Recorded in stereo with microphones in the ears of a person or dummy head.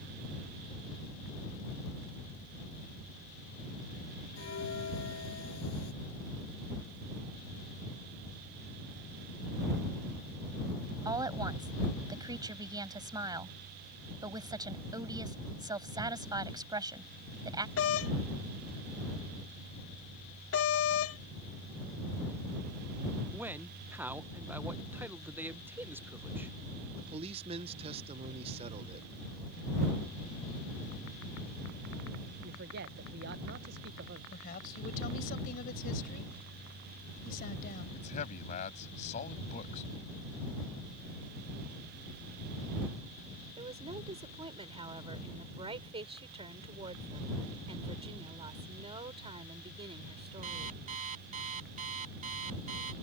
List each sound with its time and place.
4.4 s a bell: 85° left
11.1 s a woman speaking: 20° right (ahead or behind)
17.8 s a doorbell: 65° left (ahead or behind)
23.3 s a man speaking: 10° right (ahead or behind)
27.0 s a man speaking: 35° right (ahead or behind)
32.4 s a woman speaking: 55° right (ahead or behind)
34.3 s a woman speaking: 50° left (ahead or behind)
38.0 s a man speaking: 40° left (ahead or behind)
43.6 s a woman speaking: 30° right (ahead or behind)
50.4 s an alarm clock: 40° right (ahead or behind)